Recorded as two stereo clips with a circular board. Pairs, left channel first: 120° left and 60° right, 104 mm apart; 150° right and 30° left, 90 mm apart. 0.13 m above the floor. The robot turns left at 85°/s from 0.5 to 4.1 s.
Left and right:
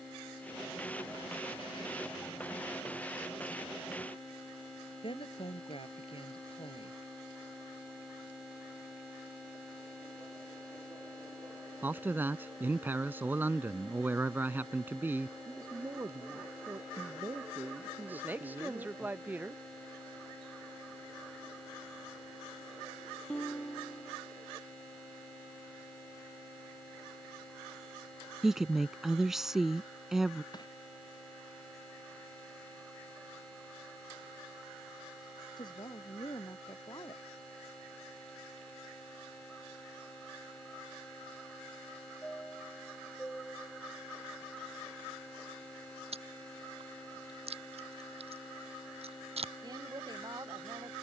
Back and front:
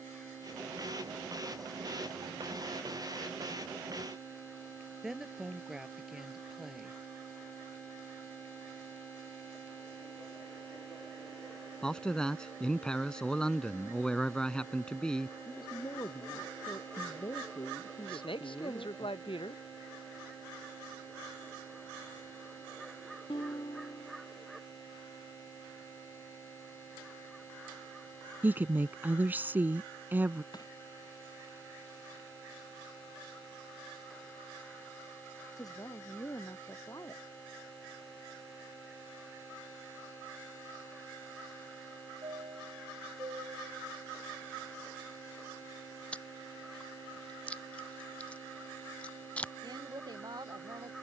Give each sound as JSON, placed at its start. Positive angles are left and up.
{"t": 5.0, "sound": "a woman speaking", "azimuth_deg": 115}
{"t": 11.8, "sound": "a man speaking", "azimuth_deg": -85}
{"t": 15.5, "sound": "a man speaking", "azimuth_deg": -115}
{"t": 18.1, "sound": "a man speaking", "azimuth_deg": -135}
{"t": 23.3, "sound": "a guitar", "azimuth_deg": -165}
{"t": 28.4, "sound": "a woman speaking", "azimuth_deg": 20}
{"t": 30.5, "sound": "crushing", "azimuth_deg": 170}
{"t": 35.6, "sound": "a woman speaking", "azimuth_deg": 165}
{"t": 42.2, "sound": "a chime", "azimuth_deg": 40}
{"t": 46.1, "sound": "chewing", "azimuth_deg": -75}
{"t": 49.6, "sound": "a woman speaking", "azimuth_deg": -10}